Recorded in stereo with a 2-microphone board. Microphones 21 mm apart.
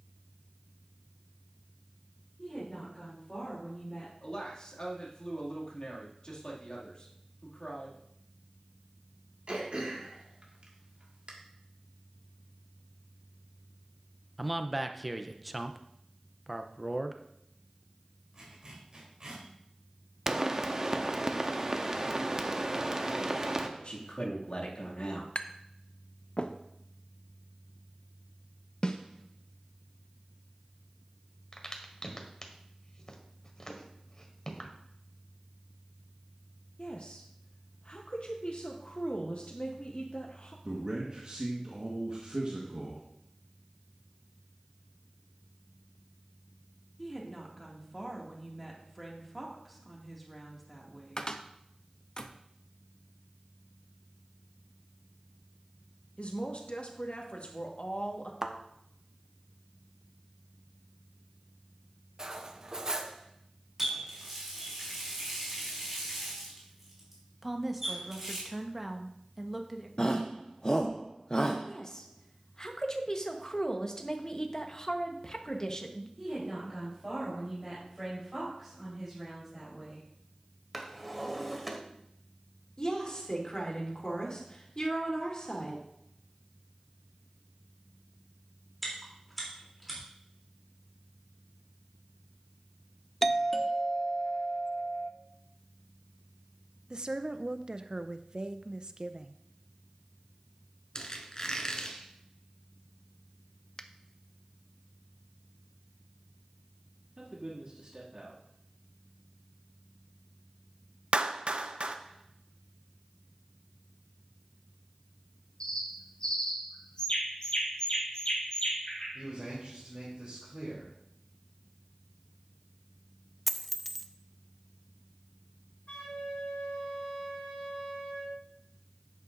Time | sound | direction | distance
2.4 | a woman speaking | 10° left (ahead or behind) | 4 m
4.2 | a man speaking | 45° left (ahead or behind) | 2.5 m
9.5 | throat clearing | 55° right (ahead or behind) | 1.8 m
14.4 | a man speaking | centre (ahead or behind) | 0.6 m
18.3 | a zipper | 35° right (ahead or behind) | 3.5 m
20.3 | a pop | 25° right (ahead or behind) | 0.7 m
23.8 | a man speaking | 65° left (ahead or behind) | 2.5 m
25.4 | tapping | 50° left (ahead or behind) | 0.6 m
28.8 | a snare drum | 45° left (ahead or behind) | 1.0 m
31.5 | a crack | 30° left (ahead or behind) | 1.3 m
36.8 | a woman speaking | 65° left (ahead or behind) | 0.9 m
40.6 | a man speaking | 45° right (ahead or behind) | 1.5 m
47.0 | a woman speaking | centre (ahead or behind) | 2 m
51.2 | a cupboard door | 40° left (ahead or behind) | 0.7 m
56.2 | a woman speaking | 65° left (ahead or behind) | 1.5 m
58.4 | a thud | 25° right (ahead or behind) | 0.7 m
62.2 | cutlery clinking | 30° right (ahead or behind) | 0.8 m
63.8 | a running tap | 15° right (ahead or behind) | 3 m
67.4 | a woman speaking | 10° right (ahead or behind) | 1.1 m
70.0 | a shout | 35° left (ahead or behind) | 0.7 m
71.7 | a woman speaking | 30° left (ahead or behind) | 1.1 m
76.2 | a woman speaking | centre (ahead or behind) | 4 m
80.7 | a drawer | centre (ahead or behind) | 1.3 m
82.8 | a woman speaking | 35° left (ahead or behind) | 2.5 m
88.8 | chewing | centre (ahead or behind) | 3 m
93.2 | a doorbell | 15° left (ahead or behind) | 0.9 m
96.9 | a woman speaking | 40° right (ahead or behind) | 0.6 m
101.0 | a squeak | 35° left (ahead or behind) | 1.5 m
103.8 | a finger snap | 30° left (ahead or behind) | 0.5 m
107.2 | a man speaking | 40° right (ahead or behind) | 1.5 m
111.1 | a clap | 55° right (ahead or behind) | 0.6 m
115.6 | a bird | 40° left (ahead or behind) | 4.5 m
119.1 | a man speaking | 50° right (ahead or behind) | 3 m
123.5 | a dropped coin | centre (ahead or behind) | 0.6 m
125.9 | a flute | 70° left (ahead or behind) | 3 m